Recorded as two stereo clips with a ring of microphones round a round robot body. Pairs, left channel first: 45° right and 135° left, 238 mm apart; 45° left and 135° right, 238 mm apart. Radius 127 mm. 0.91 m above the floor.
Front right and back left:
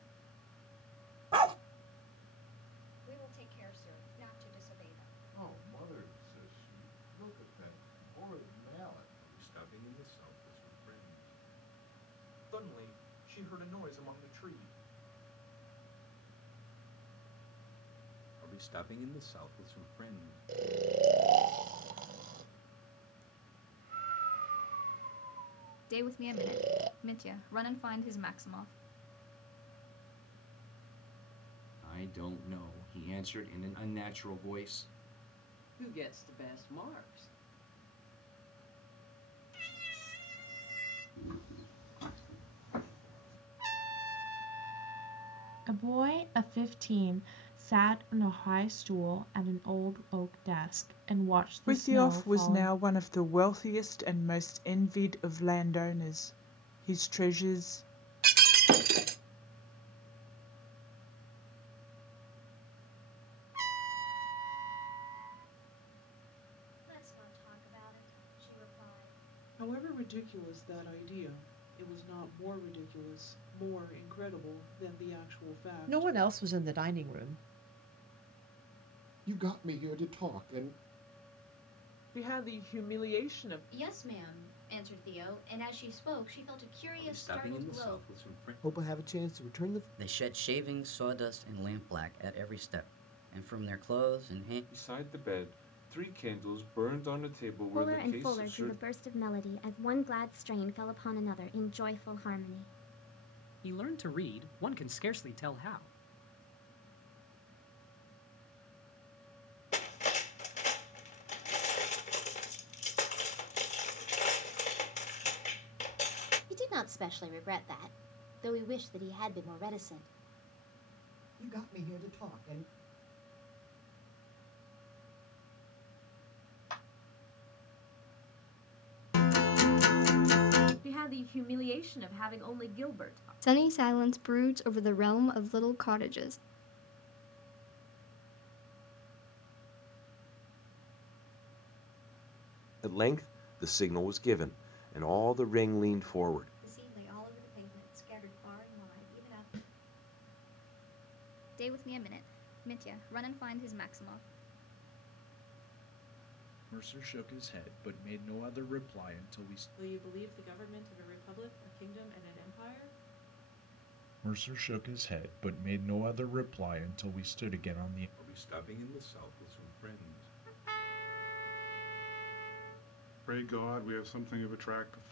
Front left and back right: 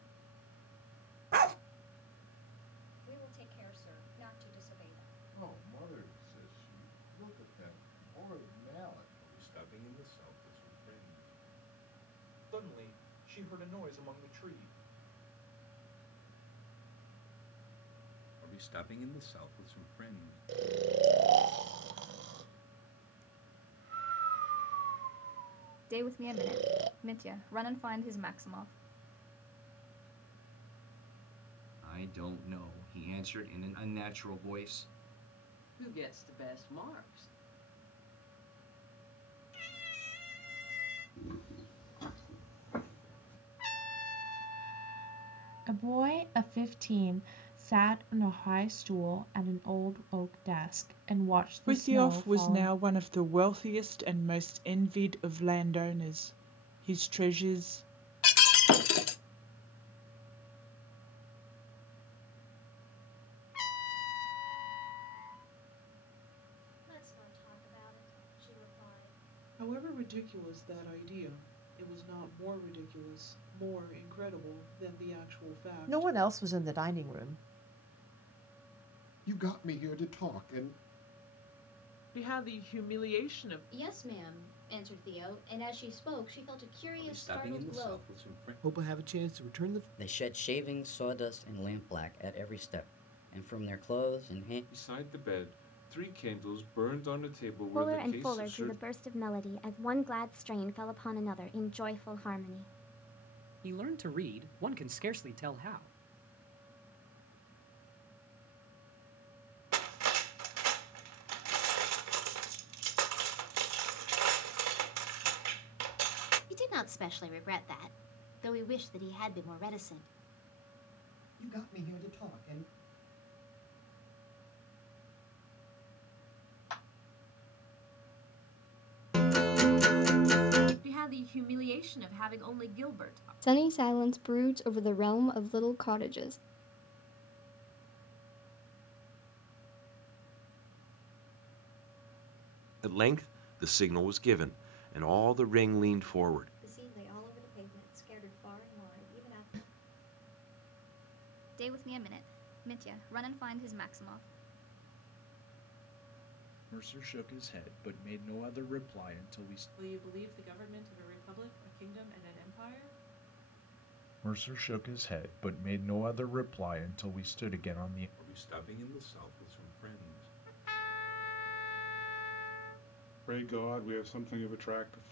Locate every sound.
1.3 s a dog barking: 165° right, 0.6 m
3.1 s a woman speaking: 10° left, 6 m
5.3 s a man speaking: 5° right, 4.5 m
9.2 s a man speaking: 10° right, 5 m
12.5 s a man speaking: 75° right, 3 m
18.4 s a man speaking: 25° left, 1.2 m
20.5 s snoring: 170° right, 0.6 m
25.9 s a woman speaking: 55° right, 1.0 m
31.8 s a man speaking: 110° right, 1.8 m
35.8 s a woman speaking: 15° left, 2.5 m
39.5 s a cat meowing: straight ahead, 5.5 m
41.2 s footsteps: 20° right, 2 m; by 43.4 s 40° right, 3 m
43.6 s a trumpet: 60° left, 1.8 m
45.7 s a woman speaking: 175° left, 0.7 m
51.7 s a woman speaking: 100° right, 0.6 m
58.2 s breaking glass: 80° left, 0.7 m
63.5 s a trumpet: 55° left, 1.5 m
66.9 s a woman speaking: 25° right, 6 m
69.6 s a woman speaking: 85° right, 2.5 m
75.9 s a woman speaking: 155° left, 0.7 m
79.3 s a man speaking: 65° left, 1.0 m
82.2 s a woman speaking: 30° left, 1.2 m
83.7 s a woman speaking: 25° right, 4.5 m
87.0 s a man speaking: 70° right, 2.5 m
88.6 s a man speaking: 120° right, 0.7 m
90.0 s a man speaking: 105° left, 0.8 m
94.7 s a man speaking: 35° left, 2 m
97.8 s a woman speaking: 40° right, 0.8 m
103.6 s a man speaking: 80° right, 0.7 m
109.7 s cutlery clinking: 110° right, 0.8 m
116.5 s a woman speaking: 60° left, 1.3 m
121.4 s a man speaking: 55° left, 2.5 m
126.7 s a clap: 15° left, 4 m
129.1 s a guitar: 45° right, 1.1 m
130.8 s a woman speaking: 130° right, 1.1 m
133.4 s a woman speaking: 20° right, 0.6 m
142.8 s a man speaking: 120° right, 0.5 m
146.6 s a woman speaking: 20° right, 3 m
149.5 s a snare drum: 85° right, 3.5 m
151.6 s a woman speaking: 95° right, 0.6 m
156.7 s a man speaking: straight ahead, 1.2 m
159.8 s a woman speaking: 85° right, 2.5 m
164.2 s a man speaking: 120° left, 0.9 m
168.2 s a man speaking: 5° left, 2.5 m
170.5 s a trumpet: 35° left, 1.5 m
173.3 s a man speaking: 20° right, 1.4 m